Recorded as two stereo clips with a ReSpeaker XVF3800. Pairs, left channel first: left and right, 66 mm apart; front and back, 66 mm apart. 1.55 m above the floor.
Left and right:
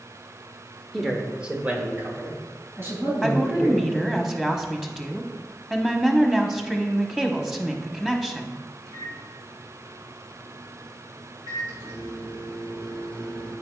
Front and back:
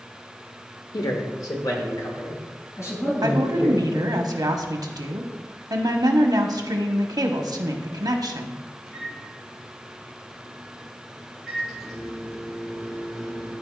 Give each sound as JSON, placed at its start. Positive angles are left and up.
{"t": 0.9, "sound": "a man speaking", "azimuth_deg": 5, "distance_m": 1.0}
{"t": 3.2, "sound": "a woman speaking", "azimuth_deg": -175, "distance_m": 1.0}
{"t": 8.9, "sound": "a microwave", "azimuth_deg": -95, "distance_m": 2.0}